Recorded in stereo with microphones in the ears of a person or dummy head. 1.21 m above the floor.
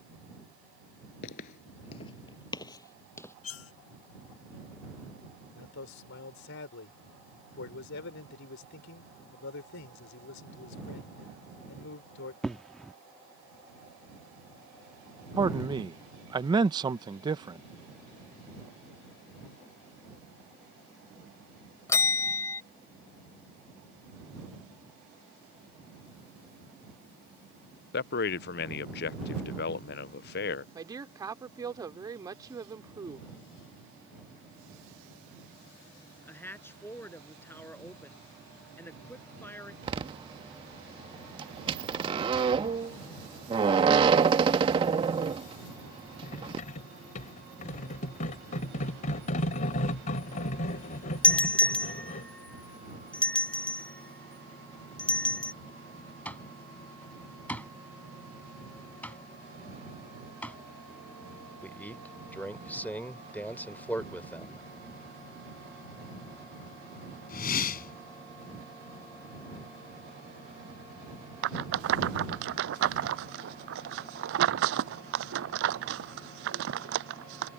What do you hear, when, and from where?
1.2 s footsteps: 30° left (ahead or behind); by 3.3 s 10° left (ahead or behind)
3.4 s cutlery clinking: 80° left
5.5 s a man speaking: 55° left (ahead or behind)
12.4 s an explosion: 5° right (ahead or behind)
15.4 s a man speaking: 20° right (ahead or behind)
21.9 s a bell: 20° left (ahead or behind)
27.9 s a man speaking: 45° left (ahead or behind)
30.8 s a woman speaking: 20° right (ahead or behind)
36.2 s a woman speaking: 15° left (ahead or behind)
39.8 s a door slam: 30° right (ahead or behind)
46.2 s cutlery clinking: 35° left (ahead or behind)
51.2 s a doorbell: 10° left (ahead or behind)
56.2 s an alarm clock: 5° left (ahead or behind)
61.6 s a man speaking: 10° left (ahead or behind)
67.3 s a whoosh: 55° left (ahead or behind)
71.4 s a rattle: 60° right (ahead or behind)